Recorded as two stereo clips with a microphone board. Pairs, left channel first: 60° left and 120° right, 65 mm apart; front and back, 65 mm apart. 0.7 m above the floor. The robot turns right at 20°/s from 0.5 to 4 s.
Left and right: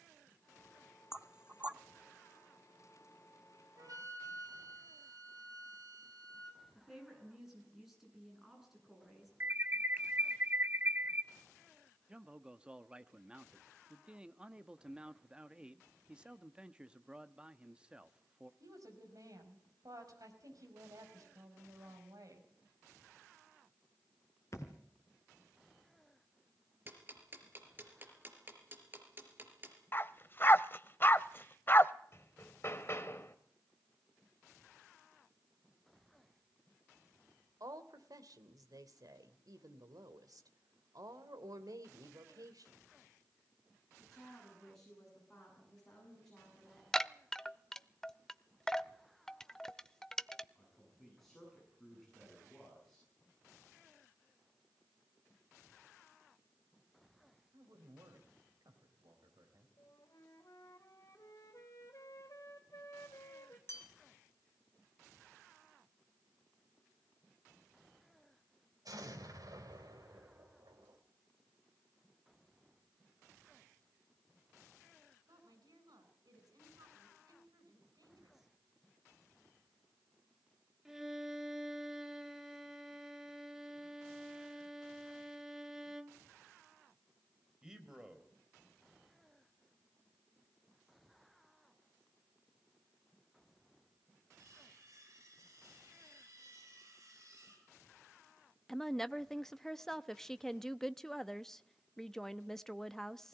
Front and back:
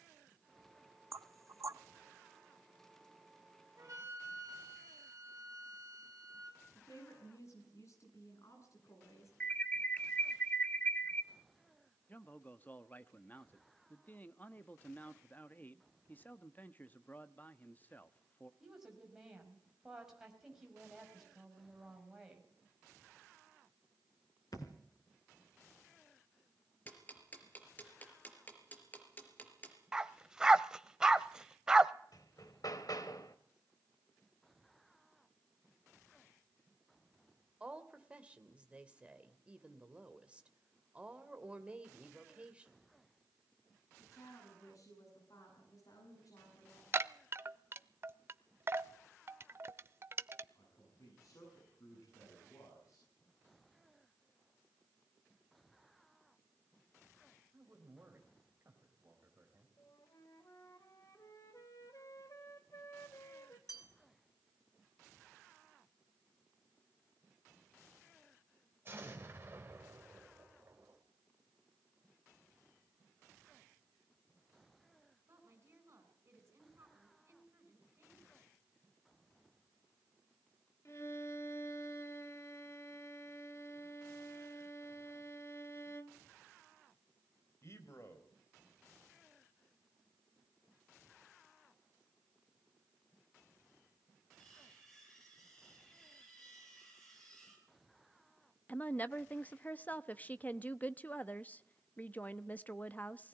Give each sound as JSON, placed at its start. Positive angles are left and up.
{"t": 1.1, "sound": "knocking", "azimuth_deg": 160, "distance_m": 0.6}
{"t": 3.8, "sound": "a flute", "azimuth_deg": -145, "distance_m": 5.0}
{"t": 6.8, "sound": "a woman speaking", "azimuth_deg": -35, "distance_m": 8.0}
{"t": 9.4, "sound": "an alarm", "azimuth_deg": -65, "distance_m": 0.8}
{"t": 12.1, "sound": "a man speaking", "azimuth_deg": -50, "distance_m": 0.9}
{"t": 18.6, "sound": "a woman speaking", "azimuth_deg": -95, "distance_m": 5.0}
{"t": 24.5, "sound": "a thud", "azimuth_deg": 15, "distance_m": 2.5}
{"t": 26.9, "sound": "ticking", "azimuth_deg": -65, "distance_m": 4.5}
{"t": 29.9, "sound": "a dog barking", "azimuth_deg": 105, "distance_m": 0.6}
{"t": 32.1, "sound": "hammering", "azimuth_deg": 10, "distance_m": 1.3}
{"t": 37.6, "sound": "a woman speaking", "azimuth_deg": -110, "distance_m": 2.0}
{"t": 44.0, "sound": "a woman speaking", "azimuth_deg": -25, "distance_m": 8.0}
{"t": 46.9, "sound": "a chime", "azimuth_deg": 140, "distance_m": 0.5}
{"t": 50.5, "sound": "a man speaking", "azimuth_deg": -30, "distance_m": 8.5}
{"t": 57.5, "sound": "a man speaking", "azimuth_deg": -120, "distance_m": 4.0}
{"t": 59.8, "sound": "a flute", "azimuth_deg": 30, "distance_m": 2.5}
{"t": 63.7, "sound": "a bell", "azimuth_deg": 15, "distance_m": 3.0}
{"t": 68.8, "sound": "an explosion", "azimuth_deg": -125, "distance_m": 3.0}
{"t": 75.3, "sound": "a woman speaking", "azimuth_deg": -135, "distance_m": 5.5}
{"t": 80.8, "sound": "a violin", "azimuth_deg": -40, "distance_m": 1.3}
{"t": 87.6, "sound": "a man speaking", "azimuth_deg": -40, "distance_m": 3.0}
{"t": 94.3, "sound": "cutlery clinking", "azimuth_deg": -85, "distance_m": 8.0}
{"t": 98.7, "sound": "a woman speaking", "azimuth_deg": -15, "distance_m": 0.6}